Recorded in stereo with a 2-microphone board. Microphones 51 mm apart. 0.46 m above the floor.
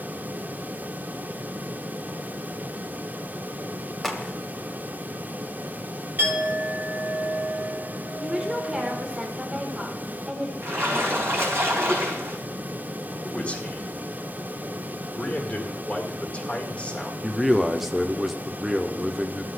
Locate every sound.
4.0 s a crack: centre (ahead or behind), 1.3 m
6.2 s a clink: 35° right (ahead or behind), 4 m
8.2 s a woman speaking: 15° right (ahead or behind), 1.3 m
10.6 s a splash: 50° right (ahead or behind), 4 m
13.2 s a man speaking: 25° left (ahead or behind), 1.6 m
17.2 s a man speaking: 5° right (ahead or behind), 0.7 m